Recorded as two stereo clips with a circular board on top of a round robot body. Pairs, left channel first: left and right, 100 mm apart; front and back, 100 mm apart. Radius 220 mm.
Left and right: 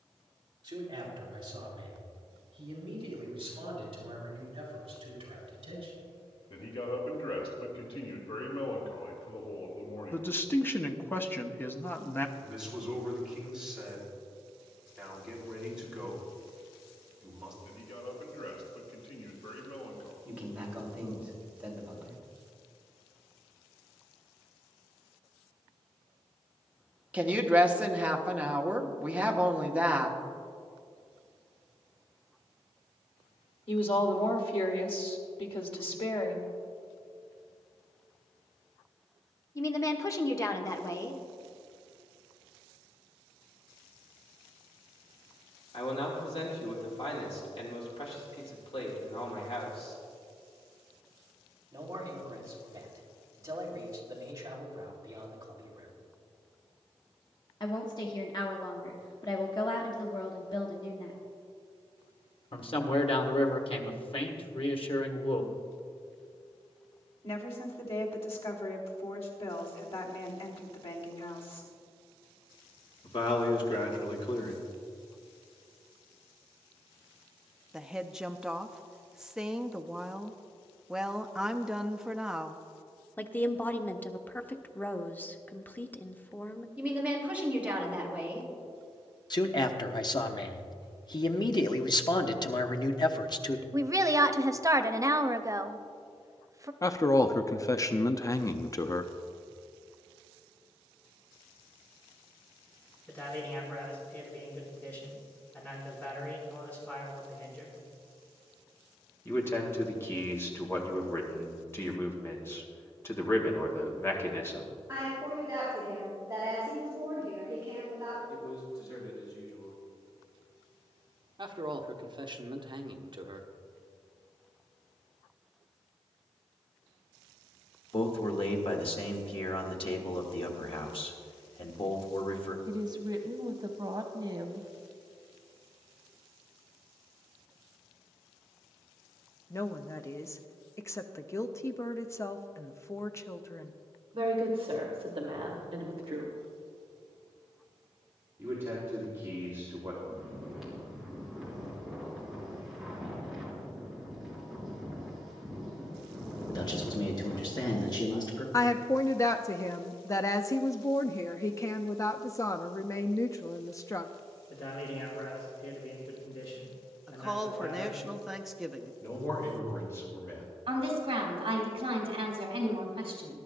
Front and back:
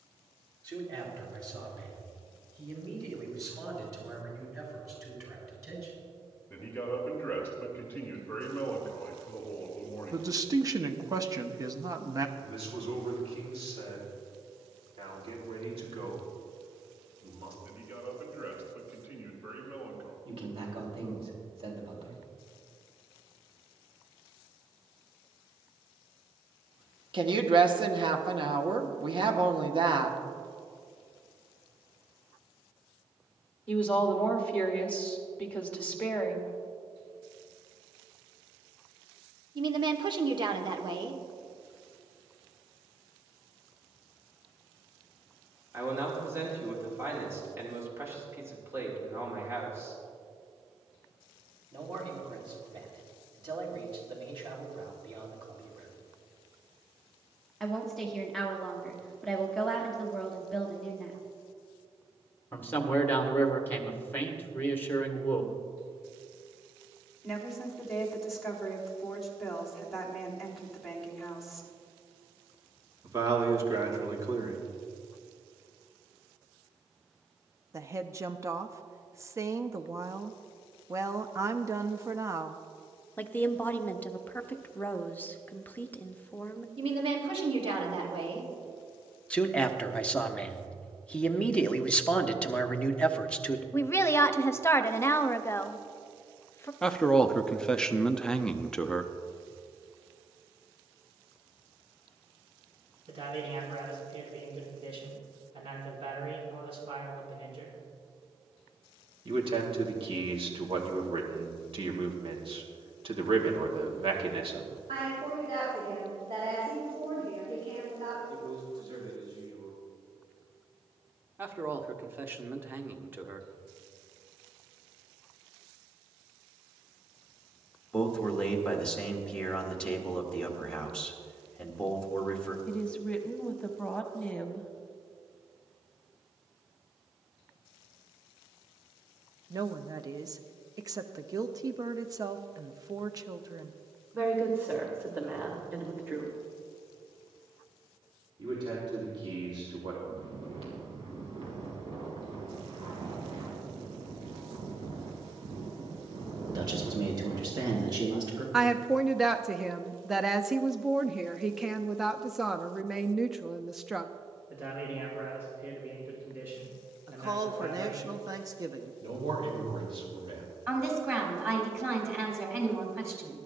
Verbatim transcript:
Soon after I saw Ben. He immediately responded to my renewed efforts to attract attention. Then he got up and dressed, but continued very melancholy for the whole of the morning. The distinction in question is not met. This was over the king said, "Now get ready to go. You must." Then he got up and dressed, but continued very melancholy. You can pack up things, said the butler. Can you dress in half an hour? We have only that. He was all the more furious because despairing. You mean the man pushing you down in that way? I will now present you with the finest and most precious piece of plate in all my house. No more inquiries were met until I reached the main travel route beyond the Columbia River. I won't stay here an hour longer, but I will go out into the world and build a new nest. From somewhere down the river came a faint, reassuring whoop. Never since the day of the discovery of the forged bills had that man entered the banking house. The valley is gradually clearing. The head jumped off, saying the while, "Well, I'm done for now." Like the embodiment of a perfect rose, complete in form. You mean the man pushing you down in that way? Soon after I saw Ben. He immediately responded to my renewed efforts to... We really ought to have started an hour ago. For... After all, her confession meant hanging to her. The diving apparatus appeared to be in good condition, and neither the battery nor the spiral had been injured. You attend to the keys, to what you have written, to your movements, to the ribbon or the mechanism. I pointed out to him that as he was born here, he can without... It was deserted as usual. After all, her confession meant hanging to her. Both were laid by the same peer on the table of the upper house, and both were referred... It is written with a broad nib. No one, that is, except the guilty bird itself and the four children. Very good, sir, said the man, and withdrew. You attend to the keys, to what... The Duchess was made to understand that she must... I had pointed out to him that as he was born here, he can, without dishonor, remain neutral in the struggle. The dilating apparatus appeared to be in good condition. A call for national thanksgiving. No more immigrants were met. On this ground, I decline to answer any more questions.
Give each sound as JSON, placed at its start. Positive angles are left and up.
{"t": 0.6, "sound": "a man speaking", "azimuth_deg": -135, "distance_m": 3.5}
{"t": 6.5, "sound": "a man speaking", "azimuth_deg": 65, "distance_m": 2.5}
{"t": 10.1, "sound": "a man speaking", "azimuth_deg": 150, "distance_m": 1.2}
{"t": 12.4, "sound": "a man speaking", "azimuth_deg": -170, "distance_m": 4.5}
{"t": 17.6, "sound": "a man speaking", "azimuth_deg": 110, "distance_m": 4.5}
{"t": 20.2, "sound": "a man speaking", "azimuth_deg": -165, "distance_m": 3.5}
{"t": 27.1, "sound": "a woman speaking", "azimuth_deg": -165, "distance_m": 1.5}
{"t": 33.7, "sound": "a woman speaking", "azimuth_deg": 75, "distance_m": 2.5}
{"t": 39.5, "sound": "a woman speaking", "azimuth_deg": 145, "distance_m": 1.4}
{"t": 45.7, "sound": "a man speaking", "azimuth_deg": 115, "distance_m": 3.0}
{"t": 51.7, "sound": "a man speaking", "azimuth_deg": -145, "distance_m": 3.5}
{"t": 57.6, "sound": "a woman speaking", "azimuth_deg": 85, "distance_m": 1.6}
{"t": 62.5, "sound": "a man speaking", "azimuth_deg": 70, "distance_m": 1.8}
{"t": 67.2, "sound": "a woman speaking", "azimuth_deg": 90, "distance_m": 3.0}
{"t": 73.0, "sound": "a man speaking", "azimuth_deg": 125, "distance_m": 2.5}
{"t": 77.7, "sound": "a woman speaking", "azimuth_deg": -170, "distance_m": 0.9}
{"t": 83.2, "sound": "a woman speaking", "azimuth_deg": 45, "distance_m": 1.0}
{"t": 86.8, "sound": "a woman speaking", "azimuth_deg": -165, "distance_m": 3.0}
{"t": 89.3, "sound": "a man speaking", "azimuth_deg": 75, "distance_m": 1.2}
{"t": 93.7, "sound": "a woman speaking", "azimuth_deg": -50, "distance_m": 0.9}
{"t": 96.8, "sound": "a man speaking", "azimuth_deg": 75, "distance_m": 0.8}
{"t": 103.1, "sound": "a man speaking", "azimuth_deg": 165, "distance_m": 5.0}
{"t": 109.2, "sound": "a man speaking", "azimuth_deg": 155, "distance_m": 2.0}
{"t": 114.9, "sound": "a woman speaking", "azimuth_deg": -150, "distance_m": 4.5}
{"t": 118.3, "sound": "a man speaking", "azimuth_deg": 135, "distance_m": 4.0}
{"t": 121.4, "sound": "a man speaking", "azimuth_deg": -115, "distance_m": 1.3}
{"t": 127.9, "sound": "a man speaking", "azimuth_deg": 80, "distance_m": 2.0}
{"t": 132.7, "sound": "a woman speaking", "azimuth_deg": -75, "distance_m": 1.3}
{"t": 139.5, "sound": "a woman speaking", "azimuth_deg": 140, "distance_m": 0.9}
{"t": 144.1, "sound": "a woman speaking", "azimuth_deg": -115, "distance_m": 1.9}
{"t": 148.4, "sound": "a man speaking", "azimuth_deg": -155, "distance_m": 3.0}
{"t": 150.0, "sound": "snoring", "azimuth_deg": -175, "distance_m": 3.0}
{"t": 156.5, "sound": "a man speaking", "azimuth_deg": 135, "distance_m": 2.0}
{"t": 158.5, "sound": "a woman speaking", "azimuth_deg": 95, "distance_m": 0.8}
{"t": 164.5, "sound": "a man speaking", "azimuth_deg": 115, "distance_m": 2.5}
{"t": 167.1, "sound": "a man speaking", "azimuth_deg": -175, "distance_m": 1.1}
{"t": 169.0, "sound": "a man speaking", "azimuth_deg": 155, "distance_m": 5.0}
{"t": 170.7, "sound": "a woman speaking", "azimuth_deg": -115, "distance_m": 3.5}